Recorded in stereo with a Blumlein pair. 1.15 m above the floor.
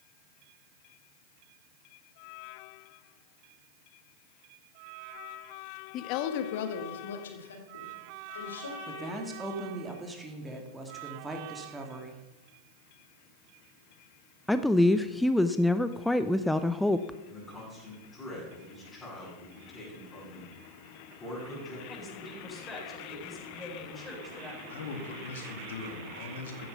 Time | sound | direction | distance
5.9 | a woman speaking | 35° left | 1.2 m
8.9 | a woman speaking | 10° right | 2.5 m
14.5 | a woman speaking | 5° left | 0.6 m
17.2 | a man speaking | 20° left | 7 m
21.9 | a woman speaking | 15° left | 8 m
24.7 | a man speaking | 60° left | 2.5 m